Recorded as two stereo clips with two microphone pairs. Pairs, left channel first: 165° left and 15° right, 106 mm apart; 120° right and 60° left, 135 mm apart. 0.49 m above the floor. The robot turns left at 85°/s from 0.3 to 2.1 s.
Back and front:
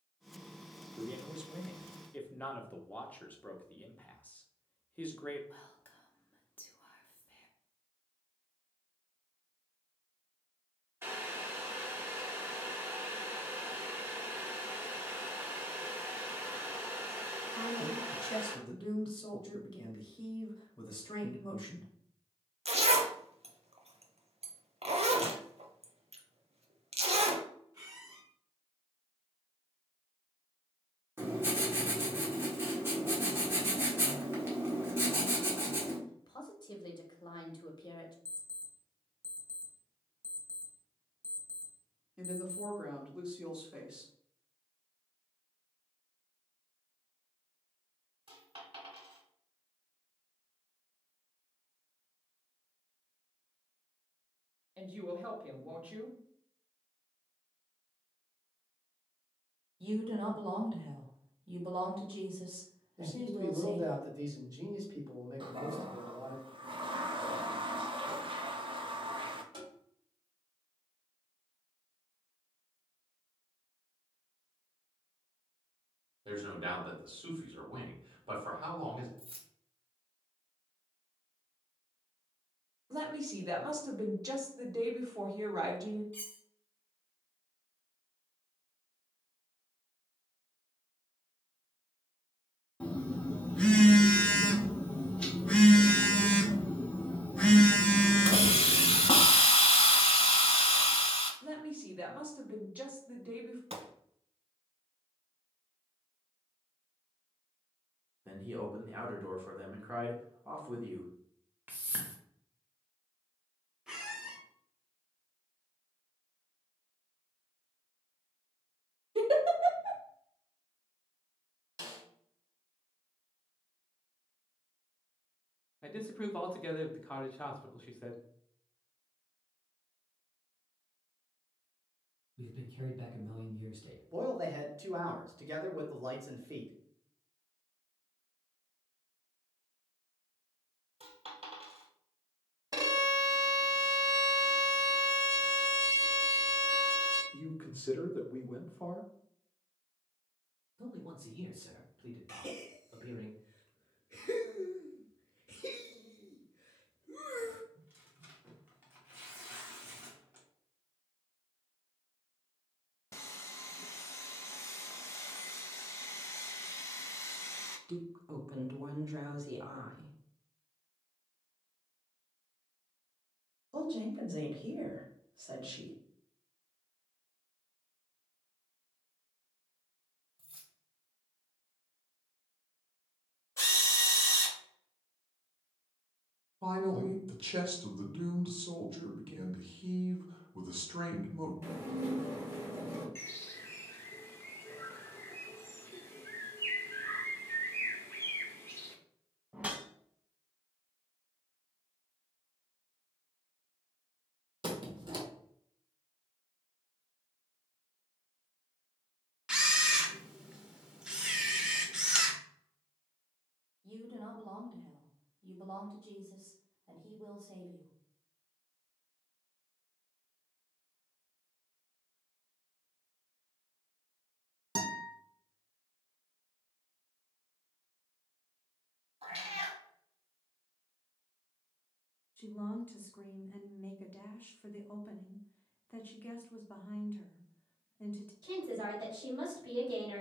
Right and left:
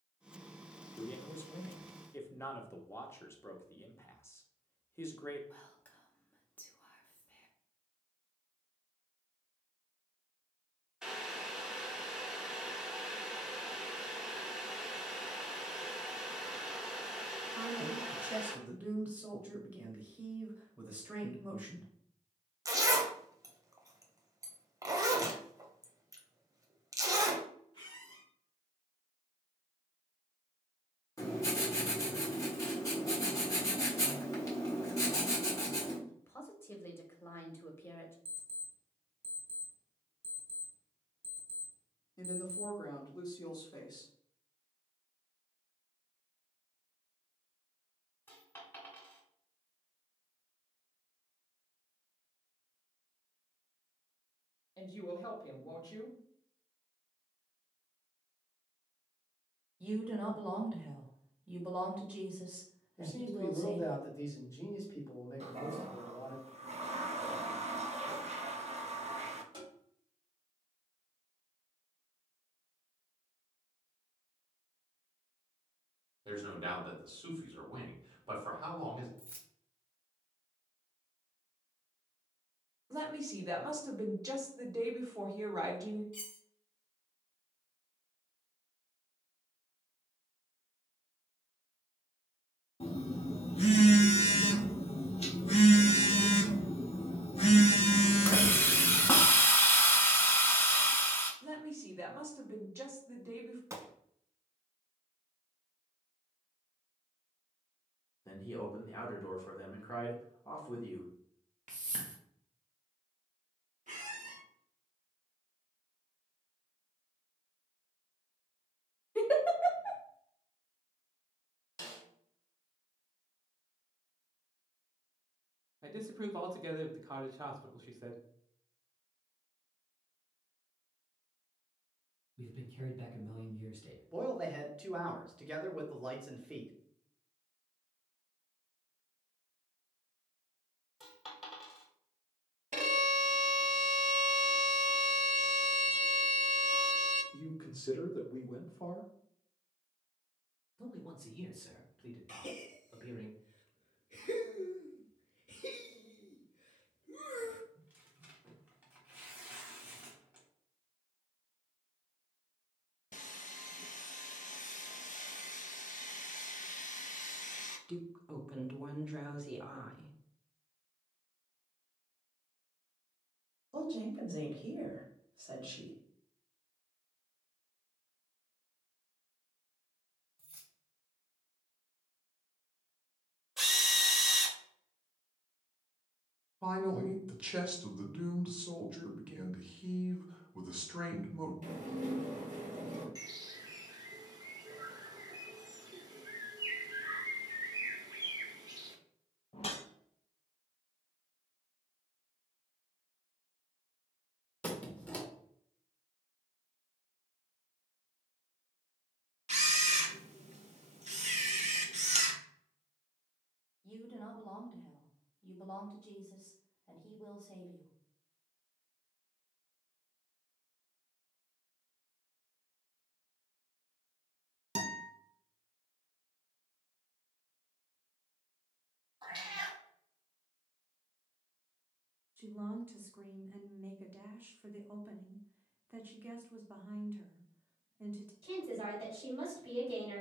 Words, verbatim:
Who do you know is winning, if none of the watchers broke the impasse? His great... Welcome to our fair... Finally, the chest of the doomed soldier began to heave with a strained motion. Positively declined to appear at... And in the foreground, Lucille's face. And you will help him, won't you? You do not belong to hell. You belong to Jesus. There seems to be little doubt that these ingenious people will make the most of their life. There's no doubt that the Sufis are winning, but for how long is it? Let me see, that must have been just the day before he arrived. You... Let me see, that must have been just the day before. Then he opened the outer door for them and cried, "Off with you." I disapprove altogether of the cottage hospital, she said. We've been carried back a million years, Dave. Boil the head two hours, together with the lights and feet. You consider that we went far? Only once a year, sir, pleaded Bob, appearing... Duke opened one drowsy eye. Well, Jenkins ain't here, said she. Finally, the chest of the doomed soldier began to heave with a strained motion. You do not belong to hell. You belong to Jesus, and he will save you. She longed to scream and make a dash for the opening that she guessed was behind her, and to... Chances are that she must be a gainer.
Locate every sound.
1.0 s a man speaking: 45° right, 0.7 m; by 5.4 s 145° right, 0.7 m
5.5 s whispering: 165° right, 0.7 m
11.0 s boiling: 20° right, 0.9 m
17.6 s a man speaking: 125° left, 1.0 m
22.6 s a zipper: 5° right, 0.7 m
27.7 s a squeak: 65° right, 1.3 m
31.2 s writing: 70° right, 1.5 m
36.1 s a woman speaking: straight behind, 0.9 m
38.2 s an alarm clock: 75° right, 1.2 m
42.2 s a woman speaking: 90° right, 1.1 m
48.3 s a dropped coin: 45° right, 1.8 m
54.8 s a woman speaking: 80° right, 1.1 m
59.8 s a woman speaking: 15° right, 1.9 m
63.0 s a man speaking: 55° right, 1.9 m
65.4 s a toilet flushing: 20° left, 0.5 m
69.5 s tapping: 15° left, 1.9 m
76.2 s a man speaking: 15° left, 2.0 m
79.2 s keys jangling: 10° right, 0.9 m
82.9 s a woman speaking: 15° left, 1.2 m
86.1 s cutlery clinking: 120° right, 1.1 m
92.8 s a phone buzzing: 115° right, 0.8 m
98.3 s a hiss: 170° left, 0.8 m
101.4 s a woman speaking: 30° left, 1.3 m
103.7 s a gunshot: 5° right, 0.8 m
108.2 s a man speaking: 70° right, 1.0 m
111.7 s a whoosh: 55° left, 1.0 m
113.9 s a squeak: 70° left, 1.3 m
119.2 s a giggle: 40° right, 0.9 m
121.8 s a snare drum: 60° right, 2.5 m
125.8 s a man speaking: 95° left, 0.8 m
132.4 s a man speaking: 20° left, 2.5 m
134.1 s a man speaking: 15° right, 1.0 m
141.0 s a dropped coin: 30° right, 1.7 m
142.7 s a violin: 35° left, 0.8 m
147.3 s a man speaking: 135° right, 1.0 m
150.8 s a man speaking: 35° right, 1.4 m
152.3 s a gasp: 135° right, 1.1 m
157.8 s tearing paper: 10° left, 1.4 m
163.1 s sawing: 130° right, 0.5 m
167.9 s a woman speaking: 20° right, 0.8 m
173.7 s a woman speaking: 15° left, 1.9 m
180.4 s keys jangling: 15° left, 2 m
183.6 s a drill: 145° left, 1.1 m
186.6 s a man speaking: 20° right, 1.4 m
191.6 s dishes clattering: 50° left, 1.5 m
193.2 s a bird: 110° left, 0.7 m
199.5 s a whoosh: 85° right, 0.5 m
204.6 s a squeak: 45° right, 0.9 m
209.5 s a camera shutter: 65° left, 0.8 m
213.8 s a woman speaking: 55° right, 1.8 m
224.8 s a guitar: 30° left, 1.0 m
229.2 s a cat meowing: 5° left, 0.9 m
232.4 s a woman speaking: 120° left, 0.7 m
238.4 s a woman speaking: 20° left, 2.5 m